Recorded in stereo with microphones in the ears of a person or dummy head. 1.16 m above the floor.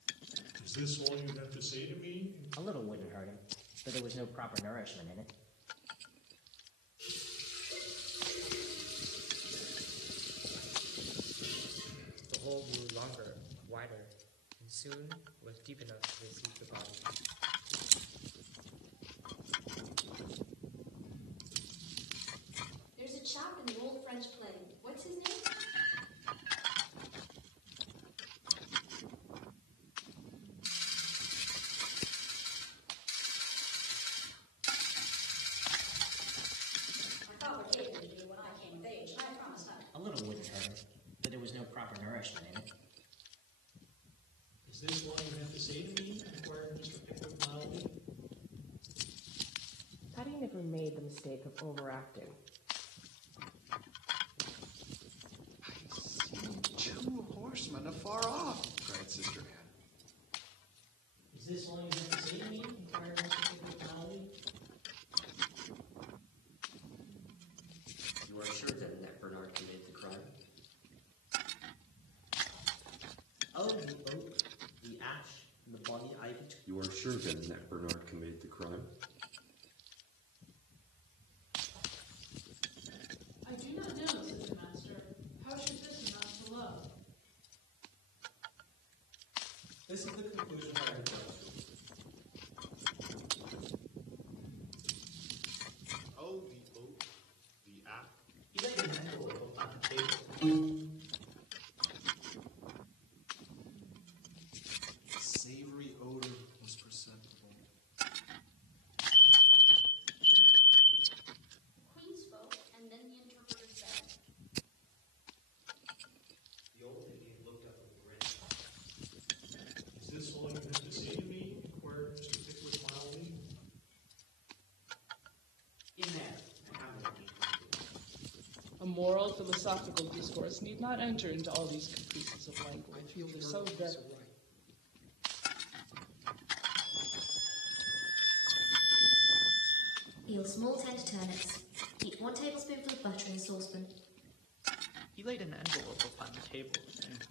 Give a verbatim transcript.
Is this all you have to say to me? A little wouldn't hurt him, but there was no proper nourishment in it. The hole grew longer, wider, and soon was deep enough to receive the body. There's a chap in the old French play. What's his name? Proper nourishment in it. Is this all you have to say to me? Inquired Mister Pickwick mildly. Patty never made the mistake of overacting. I see two horsemen afar off, cried Sister Anne. Is this all you have to say to me? Inquired Mister Pickwick mildly. You are sure then that Bernard committed the crime? Oh, the oak, the ash, and the bonny ivy. You are sure then that Bernard committed the crime? I do not know, said the master. How should this amount to love? This is the conclusion I have come to. Oh, the oak, the ash. Il a des mots à table. Moral philosophical discourse need not enter into all these caprices of language. I feel they're so very Peel small tender turnips. Heat one tablespoonful of butter in a saucepan. He laid an envelope upon the table and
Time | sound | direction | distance
0.6 | a man speaking | 65° left (ahead or behind) | 0.9 m
2.6 | a man speaking | 5° left (ahead or behind) | 0.7 m
7.0 | a running tap | 55° left (ahead or behind) | 3 m
12.3 | a man speaking | 55° right (ahead or behind) | 0.7 m
16.4 | a camera shutter | 65° right (ahead or behind) | 0.7 m
23.0 | a woman speaking | 30° left (ahead or behind) | 3.5 m
25.5 | a clink | 25° right (ahead or behind) | 2 m
30.6 | a camera shutter | 65° left (ahead or behind) | 4 m
37.3 | a woman speaking | 70° left (ahead or behind) | 6.5 m
39.9 | a man speaking | 30° right (ahead or behind) | 1.5 m
44.7 | a man speaking | 65° left (ahead or behind) | 3 m
50.1 | a woman speaking | 10° left (ahead or behind) | 0.6 m
55.6 | a man speaking | 10° right (ahead or behind) | 0.9 m
61.3 | a man speaking | 65° left (ahead or behind) | 3.5 m
68.3 | a man speaking | 80° left | 1.4 m
73.5 | a man speaking | 75° left (ahead or behind) | 0.9 m
76.7 | a man speaking | 20° right (ahead or behind) | 0.7 m
83.4 | a woman speaking | 75° left (ahead or behind) | 5.5 m
89.9 | a man speaking | 65° left (ahead or behind) | 5 m
96.2 | a man speaking | centre (ahead or behind) | 1.2 m
98.5 | a man speaking | 50° left (ahead or behind) | 3.5 m
100.4 | a piano | 15° left (ahead or behind) | 1.5 m
105.2 | a man speaking | 80° left | 1.2 m
109.1 | a fire alarm | 15° left (ahead or behind) | 1.7 m
111.8 | a woman speaking | 10° left (ahead or behind) | 3 m
116.7 | a man speaking | 45° left (ahead or behind) | 4.5 m
119.9 | a man speaking | 50° left (ahead or behind) | 3.5 m
126.0 | a man speaking | 80° left | 3.5 m
128.8 | a woman speaking | 25° right (ahead or behind) | 0.6 m
132.9 | a man speaking | 55° left (ahead or behind) | 1.0 m
136.8 | a violin | 80° left | 5.5 m
140.3 | a woman speaking | 55° left (ahead or behind) | 1.0 m
145.2 | a man speaking | 5° left (ahead or behind) | 0.6 m